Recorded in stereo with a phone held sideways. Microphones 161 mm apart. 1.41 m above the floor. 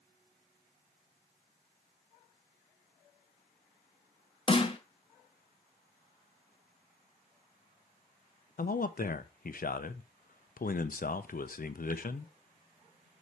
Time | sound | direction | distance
4.5 | a snare drum | 35° left (ahead or behind) | 1.0 m
8.6 | a man speaking | 65° left (ahead or behind) | 0.6 m